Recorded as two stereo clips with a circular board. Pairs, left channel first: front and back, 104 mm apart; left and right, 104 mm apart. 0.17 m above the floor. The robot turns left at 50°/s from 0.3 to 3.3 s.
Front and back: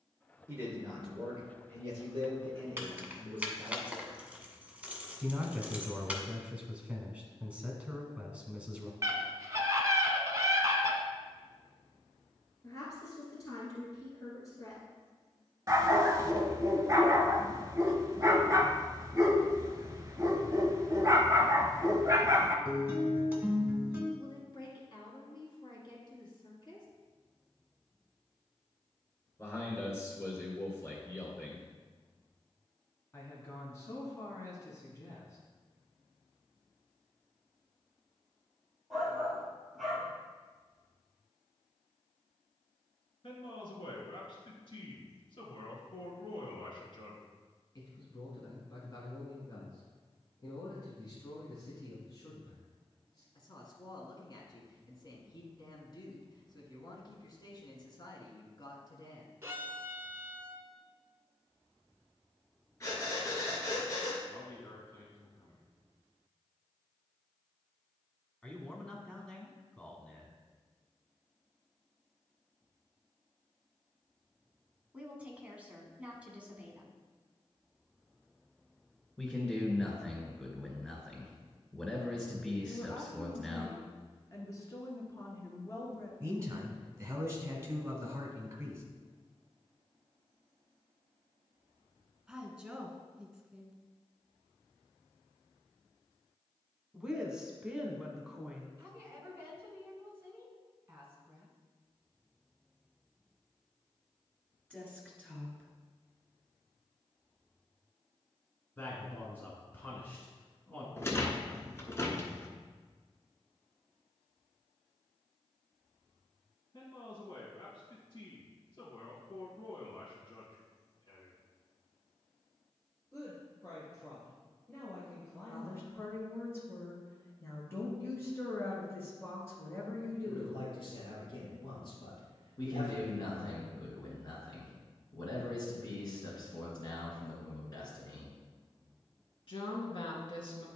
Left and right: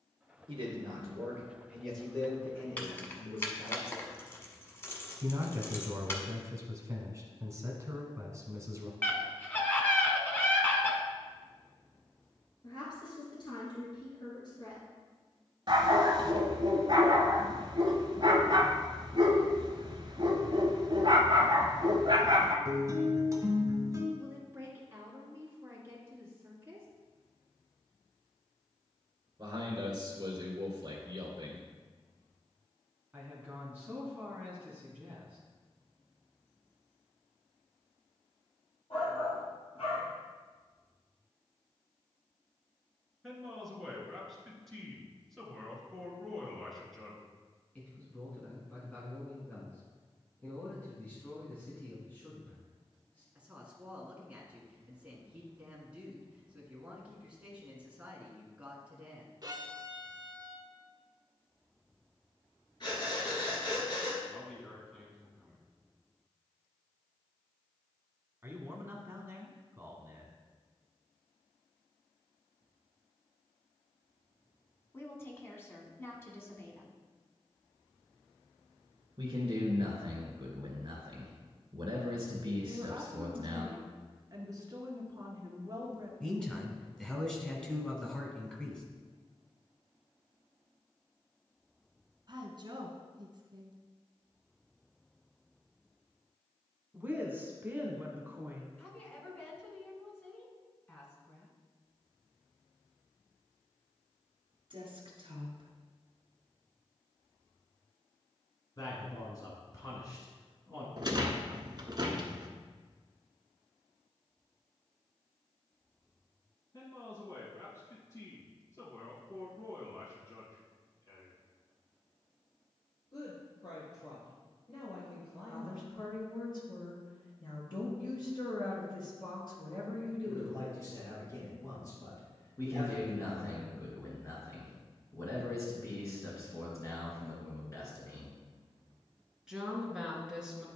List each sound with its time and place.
0.5 s a man speaking: 110° right, 3 m; by 3.8 s 110° left, 3 m
2.8 s keys jangling: 145° left, 0.9 m; by 6.2 s 120° left, 0.9 m
5.2 s a man speaking: 115° right, 1.1 m
9.0 s a scream: 150° left, 1.2 m
12.6 s a woman speaking: 50° left, 2 m
15.7 s a dog barking: 120° right, 0.8 m
22.6 s a guitar: 120° right, 1.1 m
24.2 s a woman speaking: 25° right, 2 m
29.4 s a man speaking: 55° right, 2 m
33.1 s a man speaking: 30° right, 1.5 m
38.9 s a shout: 90° left, 3 m
43.2 s a man speaking: 5° left, 2 m
47.8 s a man speaking: 25° left, 1.6 m
53.4 s a woman speaking: 20° right, 1.6 m
59.4 s a violin: 125° right, 0.6 m
62.8 s breathing: 55° left, 2 m
64.3 s a man speaking: 10° left, 1.4 m
68.4 s a man speaking: 70° right, 1.1 m
74.9 s a woman speaking: 120° left, 1.2 m
79.2 s a man speaking: 80° right, 2.5 m
82.7 s a woman speaking: 45° right, 1.6 m
86.2 s a man speaking: 165° left, 1.3 m
92.3 s a woman speaking: 95° right, 1.5 m
96.9 s a woman speaking: 110° right, 1.1 m
98.8 s a woman speaking: 135° left, 1.9 m
104.7 s a woman speaking: 75° right, 1.9 m
108.8 s a man speaking: 60° left, 1.4 m
111.0 s a rattle: 60° right, 0.9 m
116.7 s a man speaking: 40° left, 2.5 m
123.1 s a woman speaking: 75° left, 3 m
125.5 s a woman speaking: 60° left, 2.5 m
130.2 s a man speaking: 35° left, 3 m
132.6 s a man speaking: 35° left, 2 m
139.5 s a woman speaking: 10° right, 1.7 m